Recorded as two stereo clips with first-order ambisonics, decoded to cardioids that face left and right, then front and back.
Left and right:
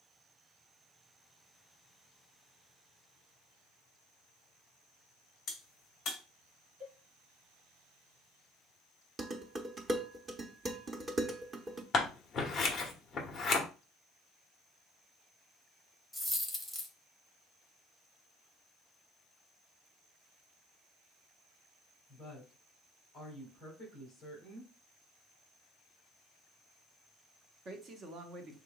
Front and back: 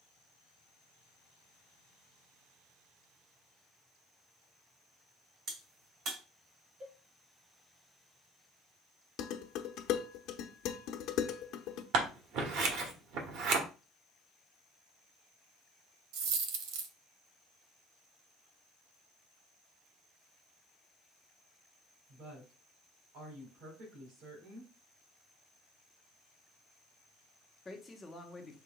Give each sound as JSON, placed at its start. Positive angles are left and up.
{"t": 5.5, "sound": "a crack", "azimuth_deg": 145, "distance_m": 1.8}
{"t": 6.8, "sound": "a cowbell", "azimuth_deg": -120, "distance_m": 2.5}
{"t": 9.2, "sound": "dishes clattering", "azimuth_deg": -25, "distance_m": 0.9}
{"t": 11.9, "sound": "scissors", "azimuth_deg": 155, "distance_m": 1.0}
{"t": 16.1, "sound": "a dropped coin", "azimuth_deg": 180, "distance_m": 0.8}
{"t": 22.1, "sound": "a woman speaking", "azimuth_deg": 165, "distance_m": 3.5}
{"t": 27.6, "sound": "a woman speaking", "azimuth_deg": -70, "distance_m": 0.8}